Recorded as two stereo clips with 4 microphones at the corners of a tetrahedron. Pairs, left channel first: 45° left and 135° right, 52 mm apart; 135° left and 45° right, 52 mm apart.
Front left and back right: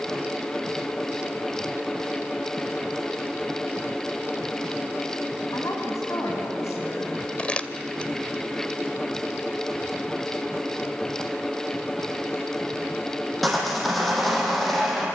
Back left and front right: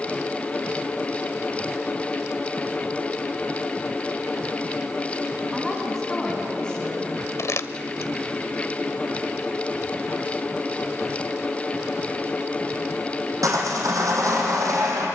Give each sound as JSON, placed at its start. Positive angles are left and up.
{"t": 5.5, "sound": "a woman speaking", "azimuth_deg": 50, "distance_m": 5.0}
{"t": 7.4, "sound": "crumpling", "azimuth_deg": 115, "distance_m": 1.1}
{"t": 13.4, "sound": "sawing", "azimuth_deg": -45, "distance_m": 6.0}